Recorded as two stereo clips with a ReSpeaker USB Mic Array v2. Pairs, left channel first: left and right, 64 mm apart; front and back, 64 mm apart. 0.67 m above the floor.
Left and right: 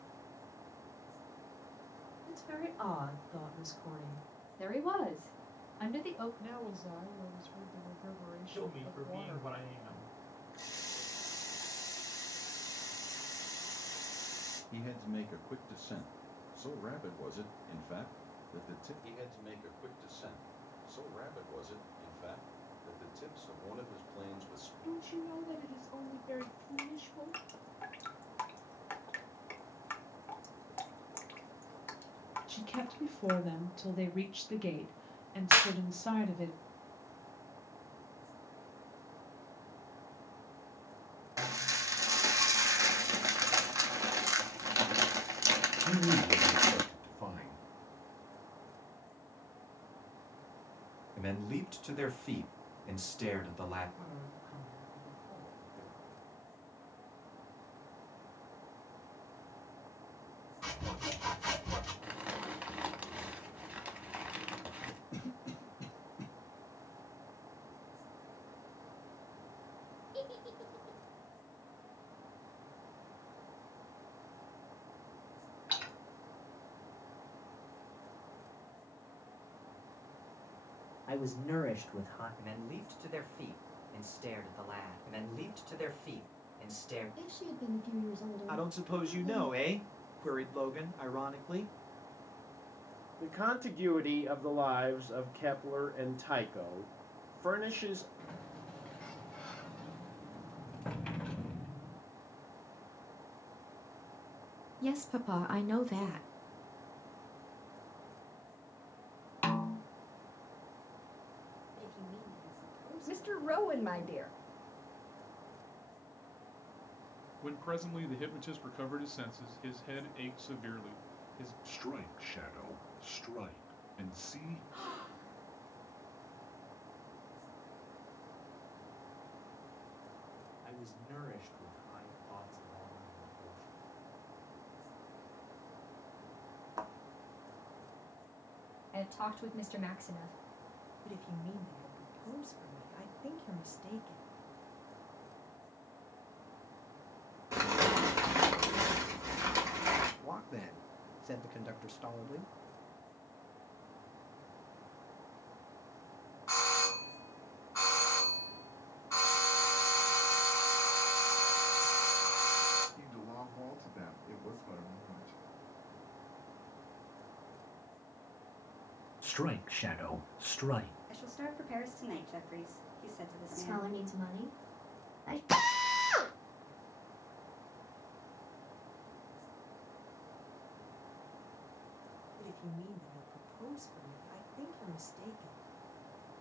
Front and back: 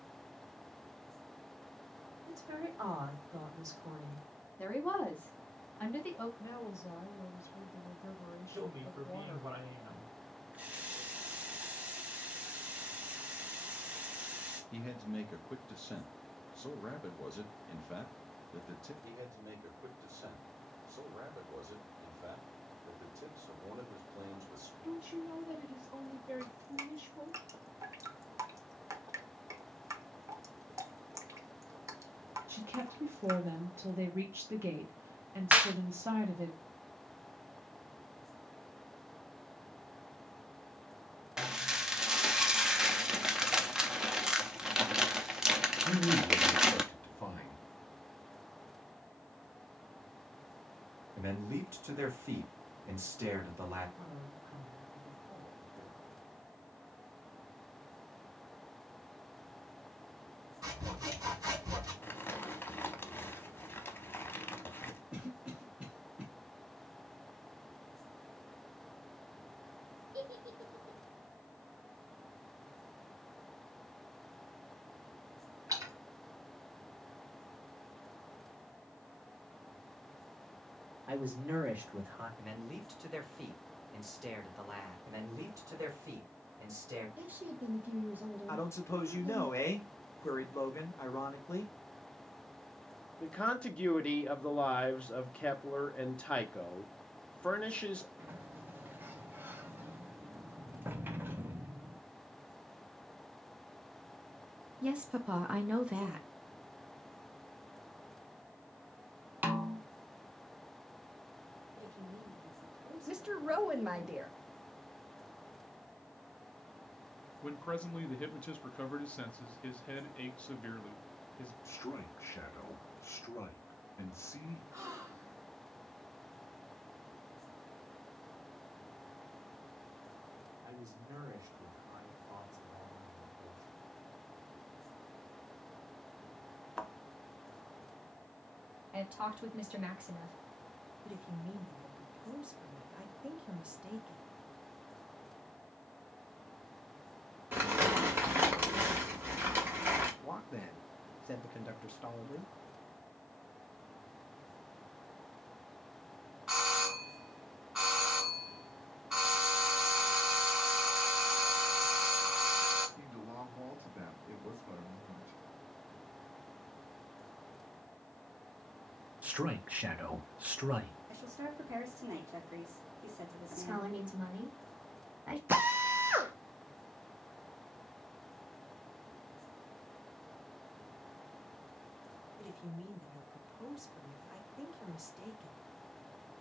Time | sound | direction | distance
2.3 | a woman speaking | 170° right | 2 m
4.6 | a woman speaking | 45° left | 1.1 m
6.4 | a woman speaking | 15° right | 0.9 m
8.5 | a man speaking | 170° right | 2 m
10.5 | a running tap | 115° left | 0.8 m
14.7 | a man speaking | 75° left | 0.6 m
19.0 | a man speaking | 170° right | 2.0 m
24.8 | a woman speaking | 100° left | 1.0 m
26.4 | dripping | 145° left | 0.6 m
32.5 | a woman speaking | 175° left | 1.0 m
35.5 | a clap | 125° right | 0.5 m
41.4 | dishes clattering | 100° right | 0.6 m
45.9 | a man speaking | 60° right | 1.0 m
51.2 | a man speaking | 175° left | 1.4 m
54.0 | a man speaking | straight behind | 2 m
60.6 | sawing | 175° left | 1.9 m
62.0 | crumpling | 30° right | 0.6 m
65.1 | a cough | 110° left | 0.9 m
70.1 | a giggle | straight behind | 1.5 m
75.7 | a splash | 155° right | 1.4 m
81.1 | a man speaking | 125° left | 1.3 m
82.4 | a man speaking | 90° right | 1.1 m
85.1 | a man speaking | 175° right | 2 m
87.2 | a woman speaking | 145° left | 1.0 m
88.5 | a man speaking | 15° right | 0.8 m
93.2 | a man speaking | 65° right | 0.7 m
98.2 | a sliding door | 160° left | 0.6 m
104.8 | a woman speaking | 150° right | 0.6 m
109.4 | a snare drum | 135° left | 0.7 m
111.8 | a woman speaking | 170° right | 1.7 m
113.1 | a woman speaking | 115° left | 0.6 m
117.4 | a man speaking | 30° left | 0.6 m
121.7 | a man speaking | 10° left | 0.8 m
124.7 | a gasp | 150° right | 1.4 m
130.6 | a man speaking | straight behind | 1.5 m
136.8 | a thud | 75° right | 0.6 m
138.9 | a woman speaking | 125° left | 1.3 m
141.1 | a woman speaking | 130° left | 0.7 m
147.5 | crumpling | 125° right | 1.2 m
150.2 | a man speaking | 10° left | 0.6 m
156.5 | a doorbell | 105° left | 2.5 m
163.0 | a woman speaking | 140° left | 1.2 m
169.2 | a man speaking | 130° left | 0.6 m
171.1 | a woman speaking | 170° right | 1.8 m
173.5 | a woman speaking | 110° right | 1.7 m
175.5 | a drill | 170° right | 0.6 m
182.4 | a woman speaking | 95° right | 1.0 m